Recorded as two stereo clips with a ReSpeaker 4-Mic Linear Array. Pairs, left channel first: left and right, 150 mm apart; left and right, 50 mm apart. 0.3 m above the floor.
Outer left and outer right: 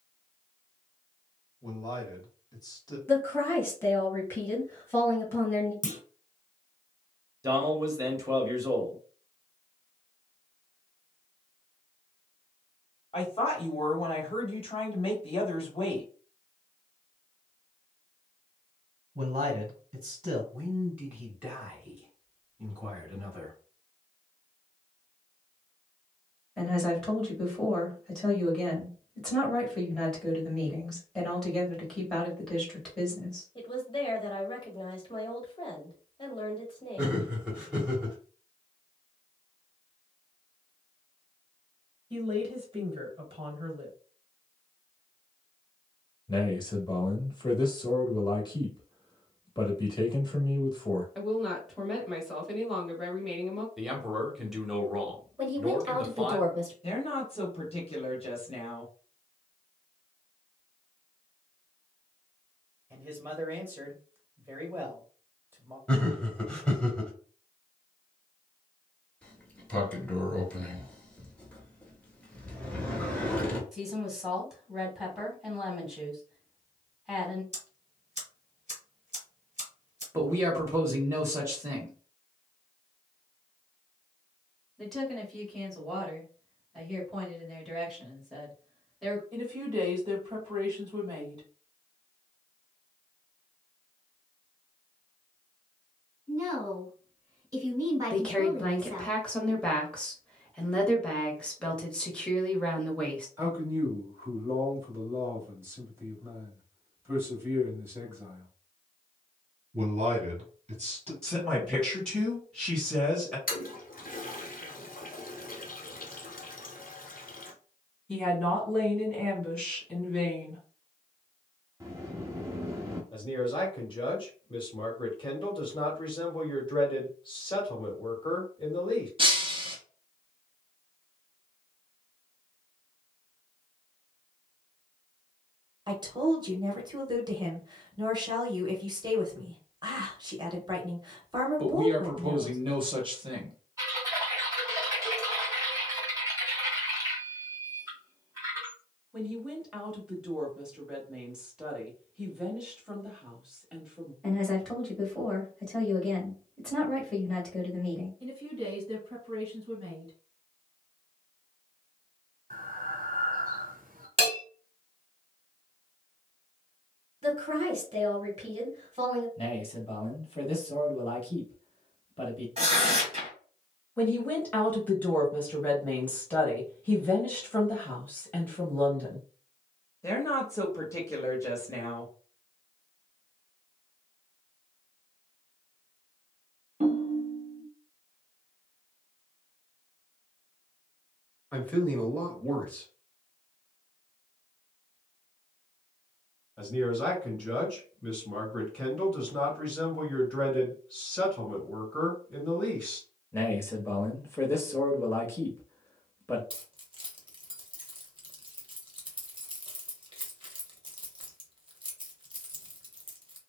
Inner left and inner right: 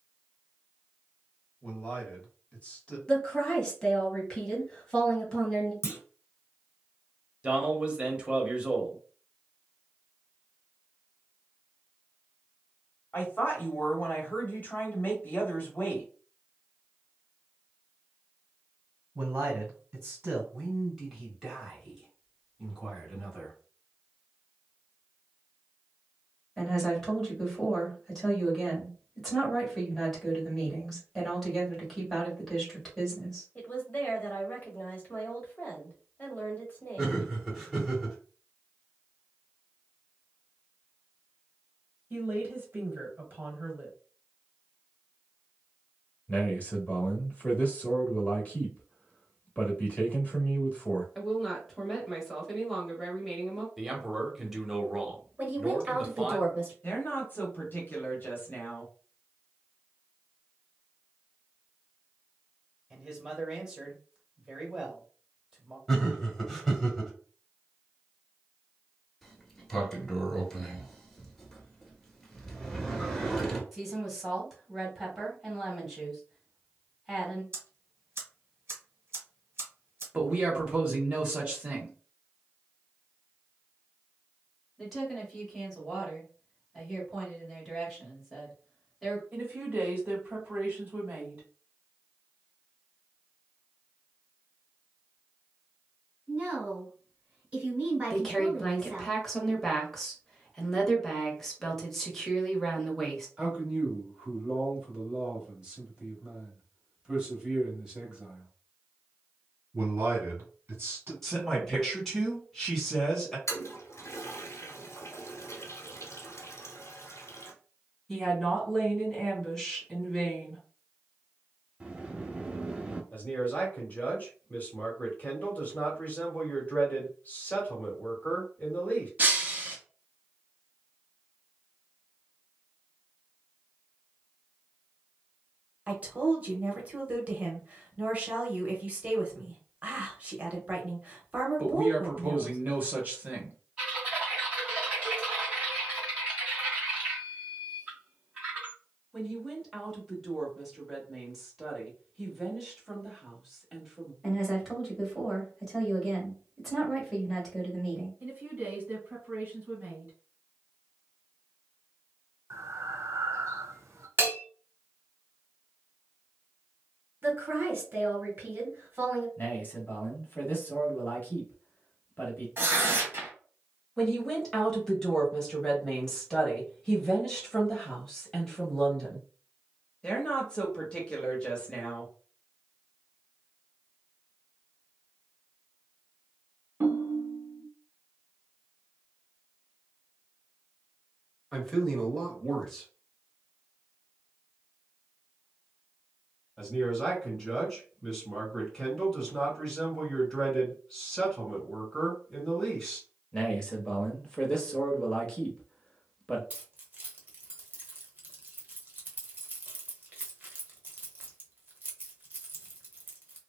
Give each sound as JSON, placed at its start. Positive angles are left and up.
{"t": 1.6, "sound": "a man speaking", "side_deg": 25, "distance_m": 1.0}
{"t": 3.1, "sound": "a woman speaking", "side_deg": 15, "distance_m": 1.5}
{"t": 5.8, "sound": "a clunk", "side_deg": 55, "distance_m": 0.9}
{"t": 7.4, "sound": "a man speaking", "side_deg": -20, "distance_m": 1.0}
{"t": 13.1, "sound": "a woman speaking", "side_deg": 40, "distance_m": 1.4}
{"t": 19.1, "sound": "a man speaking", "side_deg": -40, "distance_m": 1.8}
{"t": 20.5, "sound": "a man speaking", "side_deg": -10, "distance_m": 1.8}
{"t": 26.6, "sound": "a woman speaking", "side_deg": 5, "distance_m": 1.8}
{"t": 33.5, "sound": "a woman speaking", "side_deg": 35, "distance_m": 1.3}
{"t": 37.0, "sound": "laughter", "side_deg": -5, "distance_m": 1.1}
{"t": 42.1, "sound": "a woman speaking", "side_deg": -35, "distance_m": 1.1}
{"t": 46.3, "sound": "a man speaking", "side_deg": 30, "distance_m": 1.1}
{"t": 51.1, "sound": "a woman speaking", "side_deg": 0, "distance_m": 1.3}
{"t": 53.8, "sound": "a man speaking", "side_deg": 0, "distance_m": 1.0}
{"t": 55.4, "sound": "a woman speaking", "side_deg": -25, "distance_m": 1.0}
{"t": 56.8, "sound": "a woman speaking", "side_deg": 40, "distance_m": 1.3}
{"t": 62.9, "sound": "a man speaking", "side_deg": -15, "distance_m": 1.1}
{"t": 65.9, "sound": "laughter", "side_deg": 5, "distance_m": 1.2}
{"t": 69.2, "sound": "a sliding door", "side_deg": 5, "distance_m": 0.8}
{"t": 73.7, "sound": "a woman speaking", "side_deg": 0, "distance_m": 1.8}
{"t": 77.5, "sound": "ticking", "side_deg": -50, "distance_m": 1.5}
{"t": 80.1, "sound": "a man speaking", "side_deg": -20, "distance_m": 0.9}
{"t": 84.8, "sound": "a woman speaking", "side_deg": 0, "distance_m": 1.4}
{"t": 89.3, "sound": "a woman speaking", "side_deg": -25, "distance_m": 1.7}
{"t": 96.3, "sound": "a woman speaking", "side_deg": -20, "distance_m": 2.0}
{"t": 98.1, "sound": "a woman speaking", "side_deg": 5, "distance_m": 1.0}
{"t": 103.4, "sound": "a man speaking", "side_deg": -15, "distance_m": 1.4}
{"t": 109.7, "sound": "a man speaking", "side_deg": -45, "distance_m": 1.6}
{"t": 111.2, "sound": "a man speaking", "side_deg": 5, "distance_m": 2.0}
{"t": 113.5, "sound": "a toilet flushing", "side_deg": 70, "distance_m": 0.9}
{"t": 118.1, "sound": "a woman speaking", "side_deg": 5, "distance_m": 1.9}
{"t": 121.8, "sound": "a sliding door", "side_deg": -20, "distance_m": 0.8}
{"t": 123.1, "sound": "a man speaking", "side_deg": 35, "distance_m": 1.3}
{"t": 129.2, "sound": "breaking glass", "side_deg": -35, "distance_m": 1.0}
{"t": 135.9, "sound": "a woman speaking", "side_deg": -30, "distance_m": 1.1}
{"t": 141.6, "sound": "a man speaking", "side_deg": -35, "distance_m": 1.2}
{"t": 143.8, "sound": "typing on a keyboard", "side_deg": -20, "distance_m": 1.9}
{"t": 149.1, "sound": "a woman speaking", "side_deg": -5, "distance_m": 1.4}
{"t": 154.2, "sound": "a woman speaking", "side_deg": 5, "distance_m": 1.6}
{"t": 158.2, "sound": "a woman speaking", "side_deg": -30, "distance_m": 1.5}
{"t": 162.5, "sound": "breathing", "side_deg": -70, "distance_m": 0.6}
{"t": 164.2, "sound": "a bell", "side_deg": -45, "distance_m": 1.1}
{"t": 167.2, "sound": "a woman speaking", "side_deg": -35, "distance_m": 1.9}
{"t": 169.4, "sound": "a man speaking", "side_deg": 40, "distance_m": 1.4}
{"t": 172.6, "sound": "tearing paper", "side_deg": -45, "distance_m": 1.1}
{"t": 174.0, "sound": "a woman speaking", "side_deg": 10, "distance_m": 1.4}
{"t": 180.0, "sound": "a woman speaking", "side_deg": 20, "distance_m": 1.0}
{"t": 186.8, "sound": "a ringtone", "side_deg": -50, "distance_m": 1.2}
{"t": 191.5, "sound": "a man speaking", "side_deg": 10, "distance_m": 1.0}
{"t": 196.6, "sound": "a man speaking", "side_deg": 5, "distance_m": 2.0}
{"t": 203.3, "sound": "a man speaking", "side_deg": 15, "distance_m": 0.9}
{"t": 206.5, "sound": "keys jangling", "side_deg": -35, "distance_m": 0.9}